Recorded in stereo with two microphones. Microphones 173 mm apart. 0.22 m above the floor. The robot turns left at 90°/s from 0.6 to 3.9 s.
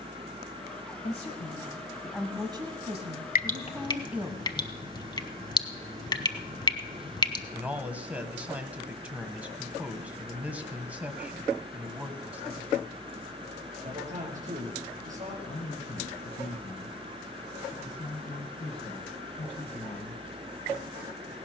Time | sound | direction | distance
1.0 | a woman speaking | 90° left | 1.2 m
3.4 | dripping | 50° left (ahead or behind) | 1.0 m
7.5 | a man speaking | 10° right (ahead or behind) | 1.3 m
13.8 | a man speaking | 45° right (ahead or behind) | 5.5 m
15.5 | a man speaking | 45° left (ahead or behind) | 1.8 m